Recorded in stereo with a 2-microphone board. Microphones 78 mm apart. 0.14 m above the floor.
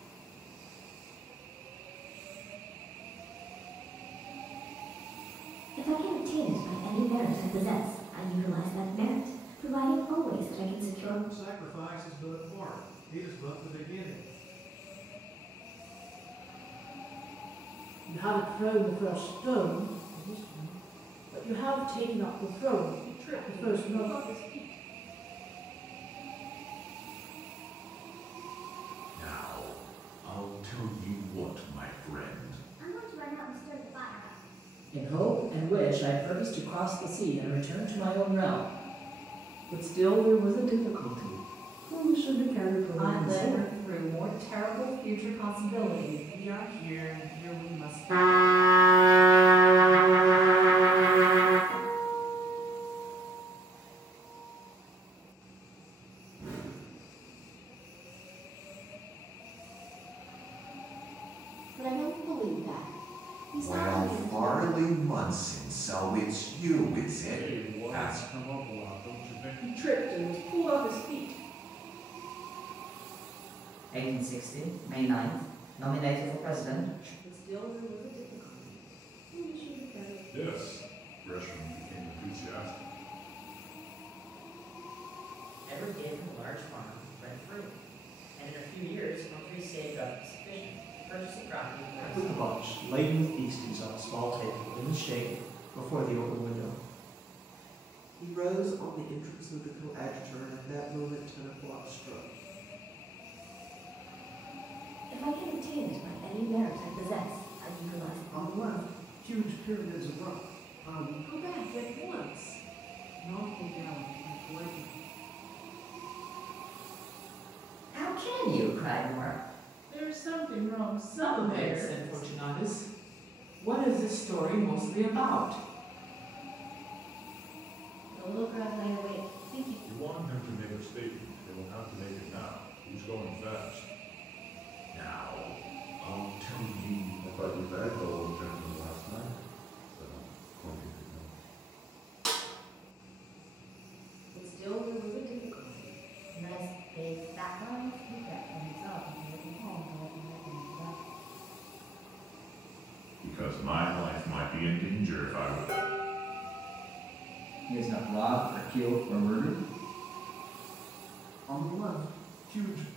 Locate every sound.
5.8 s a woman speaking: 15° right (ahead or behind), 1.5 m
11.3 s a man speaking: 30° left (ahead or behind), 1.2 m
18.1 s a woman speaking: 30° left (ahead or behind), 1.3 m
23.0 s a woman speaking: 20° right (ahead or behind), 1.0 m
29.1 s a man speaking: 20° right (ahead or behind), 1.4 m
32.8 s a woman speaking: 20° right (ahead or behind), 1.1 m
34.9 s a man speaking: 50° right (ahead or behind), 1.7 m
39.7 s a woman speaking: 10° right (ahead or behind), 1.2 m
43.0 s a woman speaking: 30° right (ahead or behind), 1.3 m
46.3 s a woman speaking: 15° right (ahead or behind), 1.3 m
48.1 s a trumpet: 60° right (ahead or behind), 0.5 m
51.7 s a guitar: 20° left (ahead or behind), 0.6 m
56.4 s an explosion: 20° right (ahead or behind), 1.8 m
61.8 s a woman speaking: 40° right (ahead or behind), 1.9 m
63.5 s a man speaking: 20° right (ahead or behind), 1.9 m
67.3 s a man speaking: 20° left (ahead or behind), 1.1 m
69.6 s a woman speaking: 25° right (ahead or behind), 1.5 m
73.9 s a man speaking: 10° right (ahead or behind), 1.5 m
77.2 s a woman speaking: 45° right (ahead or behind), 1.8 m
80.3 s a man speaking: centre (ahead or behind), 1.5 m
85.7 s a man speaking: 20° right (ahead or behind), 1.8 m
92.0 s a man speaking: 15° right (ahead or behind), 1.2 m
98.2 s a woman speaking: 20° right (ahead or behind), 1.4 m
105.1 s a woman speaking: 5° right (ahead or behind), 1.8 m
108.3 s a man speaking: 5° left (ahead or behind), 1.1 m
111.2 s a woman speaking: 25° left (ahead or behind), 1.1 m
117.9 s a woman speaking: 30° right (ahead or behind), 1.5 m
119.9 s a woman speaking: 25° right (ahead or behind), 1.8 m
121.2 s a woman speaking: 15° right (ahead or behind), 1.9 m
128.1 s a woman speaking: 5° left (ahead or behind), 1.2 m
129.9 s a man speaking: 35° right (ahead or behind), 1.9 m
134.9 s a man speaking: 15° right (ahead or behind), 1.4 m
137.2 s a man speaking: 20° left (ahead or behind), 1.2 m
142.2 s a snare drum: 5° left (ahead or behind), 0.6 m
144.3 s a woman speaking: 25° right (ahead or behind), 1.8 m
146.3 s a woman speaking: 5° left (ahead or behind), 1.9 m
153.2 s a man speaking: 20° right (ahead or behind), 1.0 m
155.7 s dishes clattering: 40° right (ahead or behind), 1.4 m
157.7 s a man speaking: 20° right (ahead or behind), 2.0 m
161.5 s a man speaking: 10° right (ahead or behind), 1.1 m